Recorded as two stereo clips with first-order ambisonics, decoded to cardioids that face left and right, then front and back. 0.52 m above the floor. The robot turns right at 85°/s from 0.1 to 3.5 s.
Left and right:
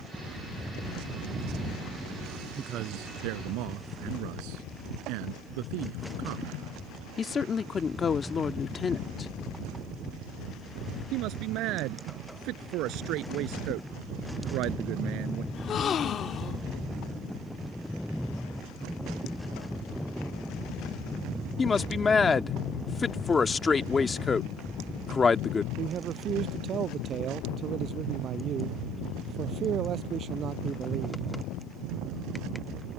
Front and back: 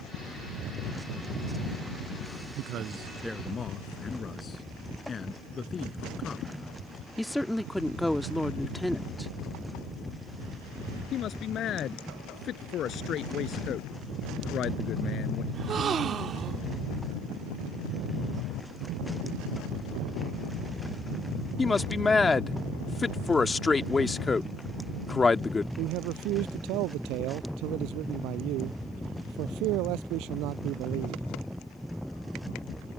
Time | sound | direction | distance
2.5 | a man speaking | 155° right | ?
7.2 | a woman speaking | 85° left | ?
11.1 | a man speaking | 55° right | ?
15.5 | a gasp | 135° left | ?
21.6 | a man speaking | 50° left | ?
25.8 | a man speaking | 150° right | ?